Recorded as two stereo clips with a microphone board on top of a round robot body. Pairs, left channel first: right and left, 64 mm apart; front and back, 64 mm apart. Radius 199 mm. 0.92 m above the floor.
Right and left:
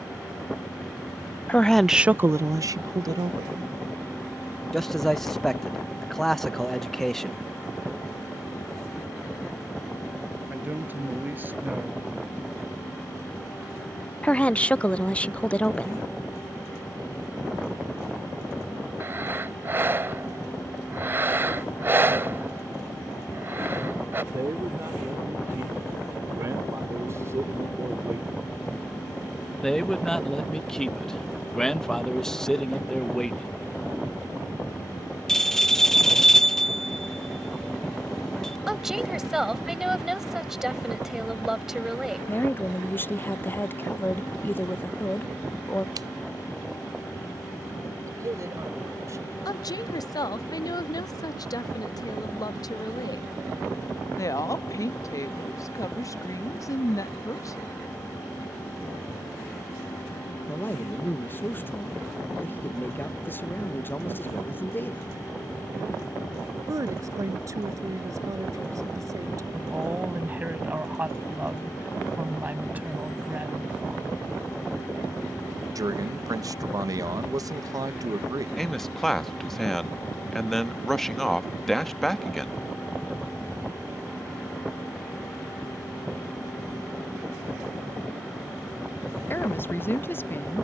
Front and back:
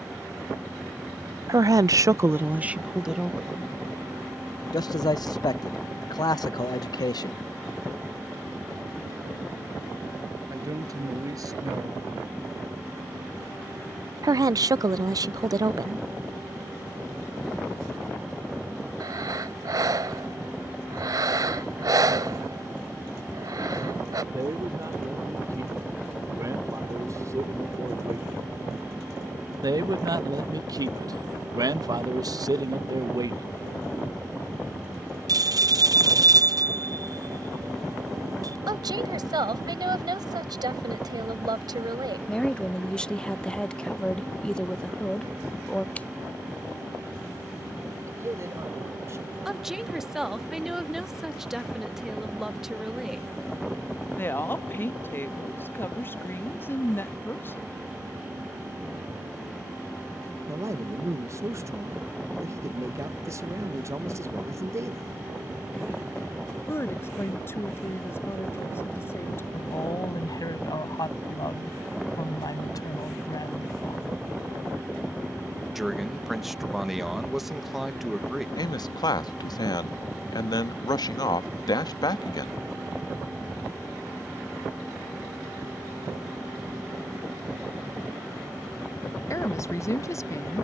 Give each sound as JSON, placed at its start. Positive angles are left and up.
{"t": 1.5, "sound": "a woman speaking", "azimuth_deg": -155}
{"t": 4.7, "sound": "a man speaking", "azimuth_deg": -5}
{"t": 10.5, "sound": "a man speaking", "azimuth_deg": 150}
{"t": 14.2, "sound": "a woman speaking", "azimuth_deg": -160}
{"t": 19.0, "sound": "breathing", "azimuth_deg": 150}
{"t": 24.3, "sound": "a man speaking", "azimuth_deg": 140}
{"t": 29.6, "sound": "a man speaking", "azimuth_deg": -170}
{"t": 35.3, "sound": "a bell", "azimuth_deg": -170}
{"t": 38.7, "sound": "a woman speaking", "azimuth_deg": 175}
{"t": 42.3, "sound": "a woman speaking", "azimuth_deg": -65}
{"t": 46.0, "sound": "scissors", "azimuth_deg": 70}
{"t": 48.1, "sound": "a man speaking", "azimuth_deg": 135}
{"t": 49.5, "sound": "a woman speaking", "azimuth_deg": -95}
{"t": 54.2, "sound": "a woman speaking", "azimuth_deg": -55}
{"t": 60.5, "sound": "a man speaking", "azimuth_deg": -145}
{"t": 66.7, "sound": "a woman speaking", "azimuth_deg": 55}
{"t": 69.5, "sound": "a woman speaking", "azimuth_deg": 25}
{"t": 75.8, "sound": "a man speaking", "azimuth_deg": 95}
{"t": 78.6, "sound": "a man speaking", "azimuth_deg": -5}
{"t": 89.3, "sound": "a woman speaking", "azimuth_deg": -35}